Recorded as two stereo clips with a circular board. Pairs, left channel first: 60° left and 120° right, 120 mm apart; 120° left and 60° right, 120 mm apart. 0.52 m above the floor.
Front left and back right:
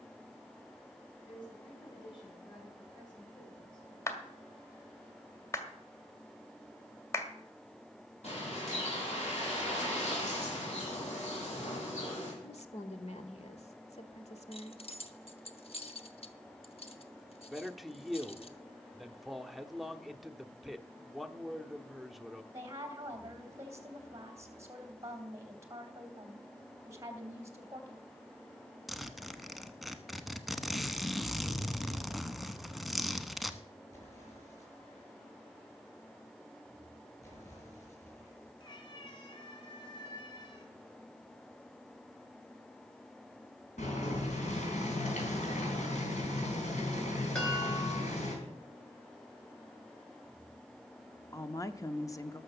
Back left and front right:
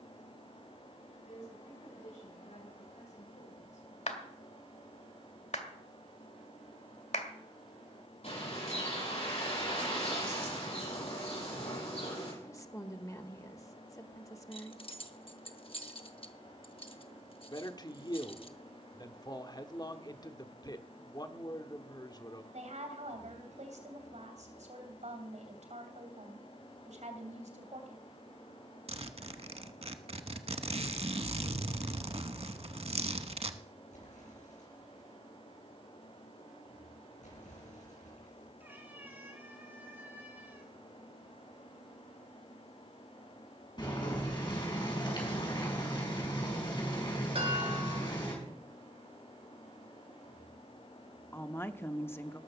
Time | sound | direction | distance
1.2 | a woman speaking | 105° left | 9 m
4.1 | a clap | 125° left | 1.7 m
8.2 | a bird | 90° left | 9 m
12.4 | a woman speaking | 60° left | 1.4 m
14.5 | keys jangling | 85° left | 1.0 m
17.5 | a man speaking | 150° left | 0.8 m
22.5 | a woman speaking | 60° right | 3 m
28.9 | a zipper | 30° right | 0.9 m
33.9 | an explosion | 125° left | 8.5 m
38.6 | a cat meowing | 10° left | 3 m
43.8 | boiling | 70° left | 4.5 m
47.4 | a chime | 20° right | 6.5 m
51.3 | a woman speaking | 75° left | 0.7 m